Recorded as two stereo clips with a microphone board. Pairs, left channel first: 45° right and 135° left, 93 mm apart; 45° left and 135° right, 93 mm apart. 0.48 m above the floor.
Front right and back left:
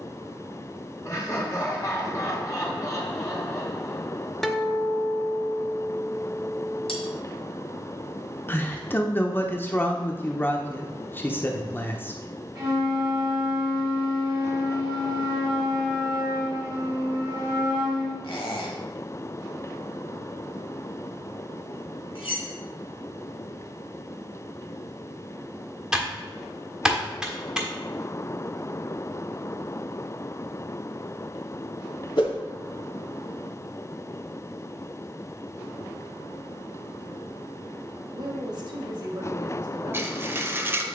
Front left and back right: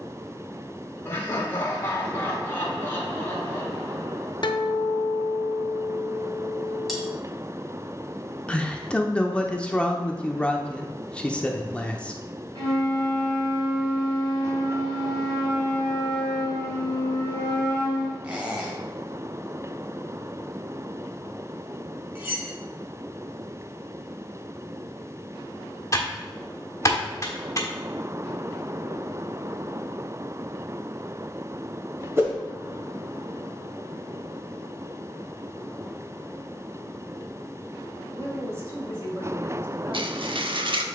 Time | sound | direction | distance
1.1 | laughter | straight ahead | 1.6 m
4.4 | a guitar | 40° left | 0.7 m
6.9 | cutlery clinking | 45° right | 1.9 m
8.5 | a man speaking | 15° right | 0.7 m
12.6 | a flute | 170° right | 3.5 m
18.2 | a squeak | 55° right | 1.4 m
22.1 | cutlery clinking | 65° right | 2.5 m
25.9 | typing on a keyboard | 55° left | 1.3 m
32.2 | a whoosh | 75° right | 1.6 m
38.1 | a woman speaking | 170° left | 2 m
39.9 | frying | 160° right | 0.6 m